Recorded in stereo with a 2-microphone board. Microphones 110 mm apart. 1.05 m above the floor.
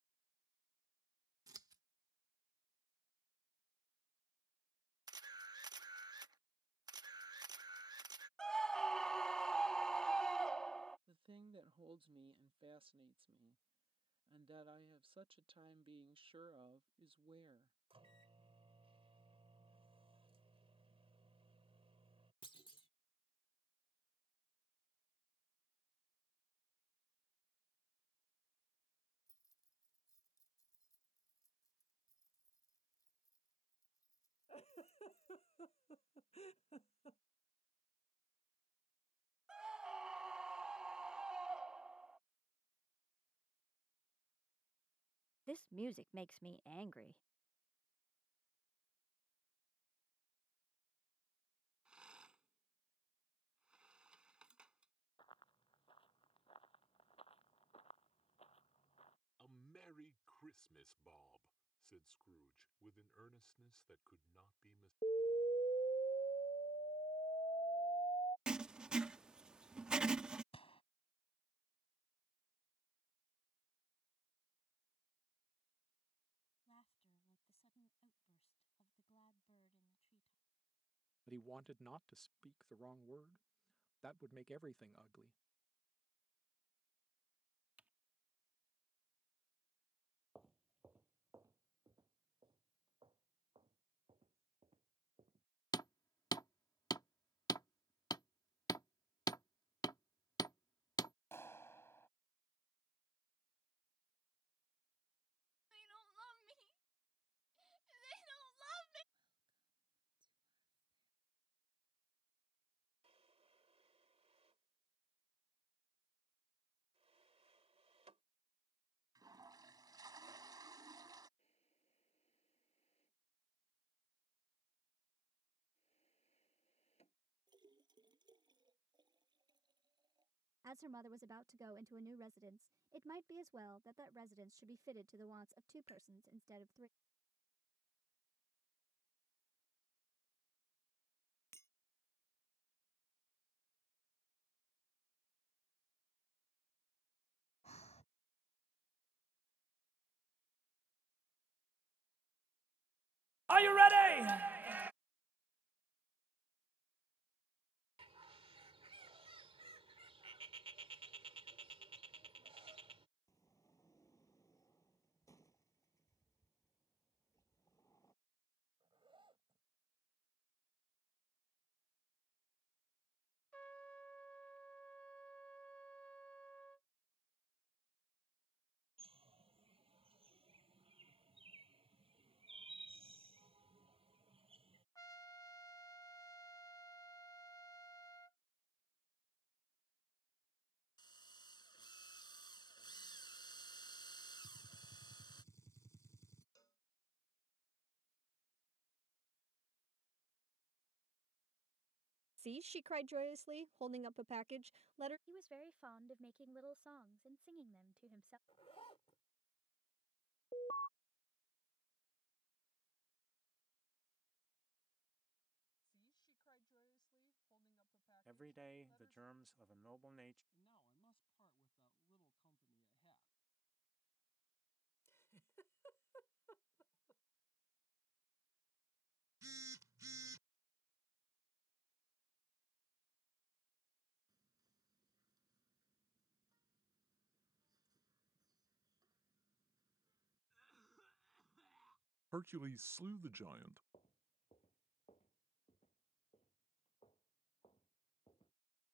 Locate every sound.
1.5 s scissors: 35° right (ahead or behind)
5.1 s a camera shutter: 35° right (ahead or behind)
8.4 s a scream: 5° left (ahead or behind)
11.1 s a woman speaking: 55° right (ahead or behind)
17.9 s a microwave: 60° right (ahead or behind)
22.4 s a clunk: 50° left (ahead or behind)
29.3 s keys jangling: 30° left (ahead or behind)
34.5 s a giggle: 75° left (ahead or behind)
39.5 s a scream: 10° right (ahead or behind)
45.5 s a woman speaking: 10° left (ahead or behind)
51.9 s a rattle: 5° right (ahead or behind)
55.2 s running footsteps: 50° left (ahead or behind); by 59.2 s 75° left (ahead or behind)
59.4 s a man speaking: 5° left (ahead or behind)
65.0 s an explosion: 80° left
68.5 s writing: 10° right (ahead or behind)
70.5 s a gunshot: 60° left (ahead or behind)
76.7 s a woman speaking: 70° left (ahead or behind)
81.3 s a man speaking: 5° left (ahead or behind)
87.8 s typing on a keyboard: 15° right (ahead or behind)
90.3 s footsteps: centre (ahead or behind); by 95.5 s 70° right (ahead or behind)
95.7 s hammering: 35° left (ahead or behind)
101.3 s a clap: 25° left (ahead or behind)
105.7 s crying: 5° right (ahead or behind)
109.1 s whispering: 45° right (ahead or behind)
113.0 s a drawer: 70° right (ahead or behind)
119.2 s a toilet flushing: 35° right (ahead or behind)
121.4 s a drawer: 75° left (ahead or behind)
127.5 s a splash: 40° right (ahead or behind)
130.6 s a woman speaking: 30° right (ahead or behind)
135.9 s tapping: 70° left (ahead or behind)
141.5 s breaking glass: 25° left (ahead or behind)
147.6 s breathing: 80° left
153.5 s a shout: 15° right (ahead or behind)
158.0 s a bird: 60° right (ahead or behind)
163.3 s a sliding door: 30° left (ahead or behind)
168.8 s a zipper: 50° right (ahead or behind)
173.5 s a trumpet: 10° left (ahead or behind)
179.0 s a bird: 55° right (ahead or behind)
184.9 s a trumpet: 30° left (ahead or behind)
191.0 s a drill: 40° left (ahead or behind)
194.4 s a gunshot: 30° left (ahead or behind)
196.6 s a cowbell: 35° left (ahead or behind)
202.4 s a woman speaking: 75° right (ahead or behind)
205.3 s a woman speaking: 10° right (ahead or behind)
208.5 s a zipper: 65° left (ahead or behind)
210.5 s an alarm: 70° left (ahead or behind)
215.8 s a woman speaking: 40° left (ahead or behind)
218.2 s a man speaking: centre (ahead or behind)
220.5 s a man speaking: 55° left (ahead or behind)
225.1 s a giggle: 25° left (ahead or behind)
229.4 s a phone buzzing: 30° right (ahead or behind)
234.3 s whispering: 35° right (ahead or behind)
240.5 s a cough: centre (ahead or behind)
242.3 s a man speaking: 20° right (ahead or behind)
243.9 s footsteps: 80° left; by 248.5 s 55° left (ahead or behind)